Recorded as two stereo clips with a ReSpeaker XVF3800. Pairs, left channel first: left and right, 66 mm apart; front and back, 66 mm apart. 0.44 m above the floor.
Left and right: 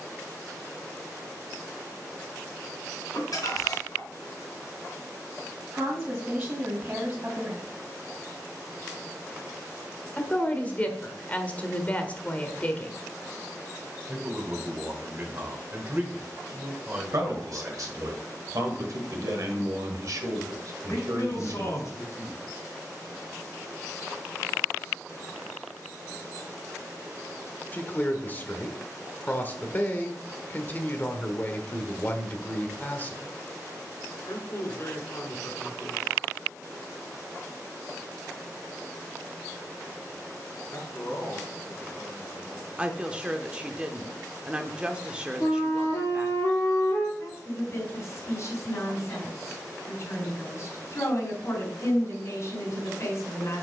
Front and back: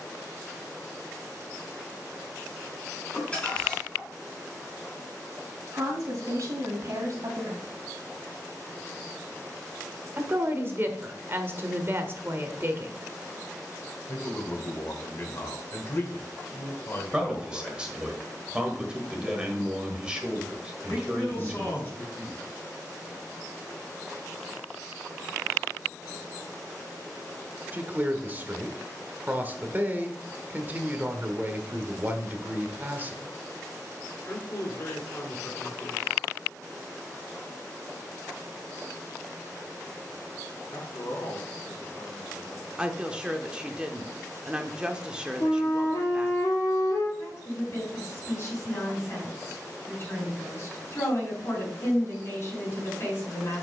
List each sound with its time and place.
3.1 s crumpling: 75° left, 3 m
5.7 s a woman speaking: 155° right, 2 m
10.2 s a woman speaking: 145° left, 1.3 m
14.1 s a man speaking: 35° right, 1.9 m
17.1 s a man speaking: 105° right, 1.5 m
20.9 s a man speaking: 60° left, 4 m
27.7 s a man speaking: 135° left, 1.0 m
34.2 s a man speaking: 45° left, 4 m
40.7 s a man speaking: 45° left, 3.5 m
42.8 s a woman speaking: 135° right, 0.7 m
45.4 s a flute: 45° left, 3 m
47.2 s a woman speaking: 45° left, 4 m